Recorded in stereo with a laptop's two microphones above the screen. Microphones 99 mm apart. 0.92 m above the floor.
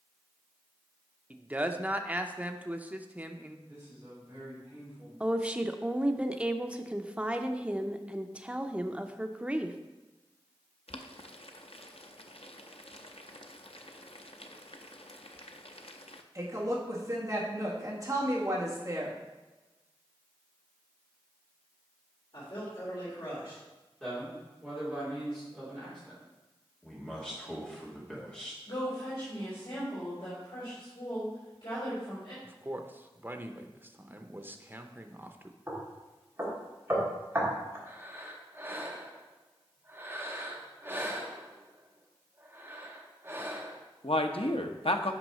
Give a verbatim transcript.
He does not ask them to assist him in... This is a very painful... Oh, if she'd only been able to confide in him and tell him of her grief. Take a look within that nook and tell me what is there. I felt utterly crushed. Then, whether by means of an accident. We must hope for the best. Go fetch me a sample of that precious wool gathered from it. Of course, Bunny by this time was scampering off to... Why, dear, back up.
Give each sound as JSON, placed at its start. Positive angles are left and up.
{"t": 1.3, "sound": "a man speaking", "side_deg": -15, "distance_m": 0.6}
{"t": 3.7, "sound": "a man speaking", "side_deg": -25, "distance_m": 4.0}
{"t": 5.2, "sound": "a woman speaking", "side_deg": -10, "distance_m": 0.5}
{"t": 10.9, "sound": "boiling", "side_deg": 75, "distance_m": 0.6}
{"t": 16.4, "sound": "a woman speaking", "side_deg": -35, "distance_m": 1.8}
{"t": 22.3, "sound": "a man speaking", "side_deg": 55, "distance_m": 3.0}
{"t": 24.0, "sound": "a man speaking", "side_deg": 5, "distance_m": 3.5}
{"t": 26.8, "sound": "a man speaking", "side_deg": 5, "distance_m": 1.8}
{"t": 28.7, "sound": "a woman speaking", "side_deg": 60, "distance_m": 3.0}
{"t": 32.4, "sound": "a man speaking", "side_deg": -20, "distance_m": 0.6}
{"t": 35.7, "sound": "knocking", "side_deg": -25, "distance_m": 1.6}
{"t": 37.9, "sound": "breathing", "side_deg": -25, "distance_m": 0.9}
{"t": 44.0, "sound": "a man speaking", "side_deg": 70, "distance_m": 0.7}